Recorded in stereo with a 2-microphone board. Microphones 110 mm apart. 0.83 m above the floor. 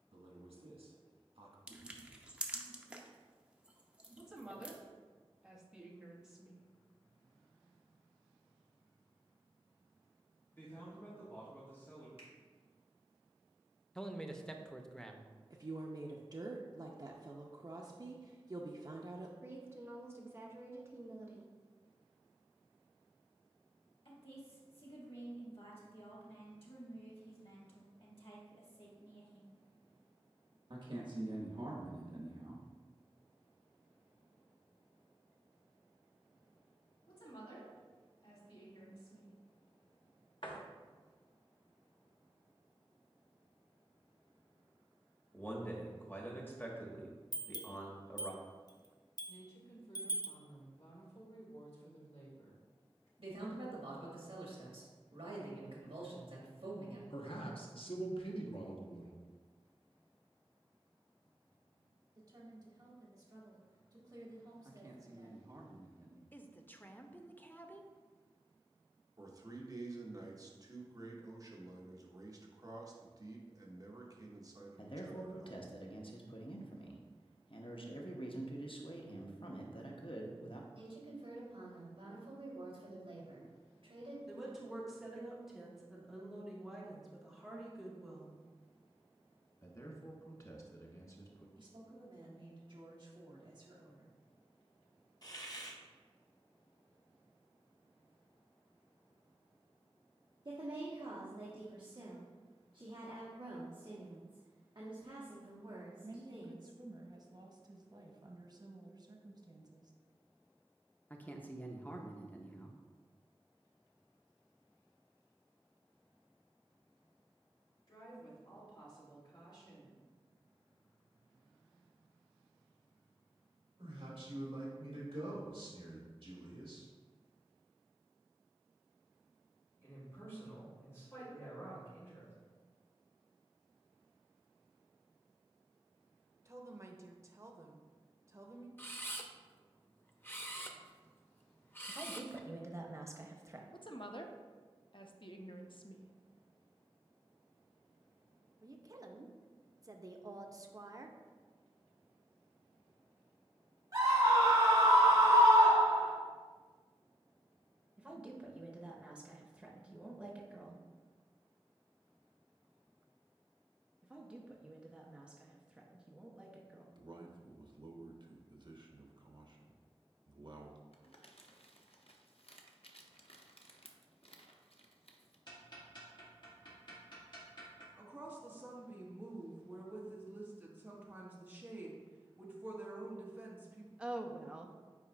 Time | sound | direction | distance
0.1 | a man speaking | 65° right (ahead or behind) | 1.5 m
1.7 | crushing | 10° right (ahead or behind) | 0.7 m
4.2 | a woman speaking | 5° right (ahead or behind) | 1.4 m
10.5 | a man speaking | 20° left (ahead or behind) | 1.4 m
12.2 | a finger snap | 70° left (ahead or behind) | 1.6 m
13.9 | a man speaking | 10° left (ahead or behind) | 0.5 m
15.5 | a woman speaking | 40° right (ahead or behind) | 0.5 m
19.4 | a woman speaking | 25° right (ahead or behind) | 1.1 m
24.1 | a woman speaking | 65° left (ahead or behind) | 1.9 m
30.7 | a man speaking | 50° right (ahead or behind) | 1.2 m
37.1 | a woman speaking | 65° left (ahead or behind) | 2.5 m
40.4 | a door slam | 55° left (ahead or behind) | 0.9 m
45.3 | a man speaking | 20° left (ahead or behind) | 1.1 m
47.3 | a bell | 40° left (ahead or behind) | 0.5 m
49.3 | a woman speaking | 75° left (ahead or behind) | 1.8 m
53.2 | a man speaking | 60° right (ahead or behind) | 1.5 m
57.1 | a man speaking | 60° left (ahead or behind) | 1.0 m
62.1 | a woman speaking | 35° right (ahead or behind) | 2.0 m
64.7 | a man speaking | 30° right (ahead or behind) | 1.0 m
66.3 | a woman speaking | 20° left (ahead or behind) | 0.5 m
69.2 | a man speaking | 35° right (ahead or behind) | 0.9 m
74.8 | a man speaking | 60° left (ahead or behind) | 0.7 m
80.7 | a woman speaking | 60° right (ahead or behind) | 3 m
84.3 | a woman speaking | centre (ahead or behind) | 1.3 m
89.6 | a man speaking | 35° left (ahead or behind) | 1.1 m
91.6 | a woman speaking | 45° right (ahead or behind) | 1.7 m
95.2 | a hiss | 40° left (ahead or behind) | 0.8 m
100.5 | a woman speaking | 45° right (ahead or behind) | 1.2 m
106.0 | a woman speaking | 40° right (ahead or behind) | 0.8 m
111.1 | a man speaking | 20° left (ahead or behind) | 0.6 m
117.9 | a woman speaking | 45° left (ahead or behind) | 2.5 m
123.8 | a man speaking | 60° right (ahead or behind) | 2.5 m
129.8 | a man speaking | 25° left (ahead or behind) | 2.5 m
136.4 | a woman speaking | 25° right (ahead or behind) | 0.7 m
138.8 | a camera shutter | 20° left (ahead or behind) | 0.5 m
141.9 | a woman speaking | 25° right (ahead or behind) | 0.7 m
143.7 | a woman speaking | 55° left (ahead or behind) | 0.5 m
148.6 | a woman speaking | 35° right (ahead or behind) | 0.6 m
153.9 | a scream | 35° right (ahead or behind) | 2.5 m
158.0 | a woman speaking | 10° right (ahead or behind) | 0.8 m
164.0 | a woman speaking | 10° right (ahead or behind) | 0.7 m
166.9 | a man speaking | 45° right (ahead or behind) | 0.9 m
170.9 | crumpling | 70° left (ahead or behind) | 0.6 m
175.5 | ticking | 50° left (ahead or behind) | 1.8 m
178.0 | a woman speaking | 15° right (ahead or behind) | 1.1 m
184.0 | a woman speaking | 10° right (ahead or behind) | 0.6 m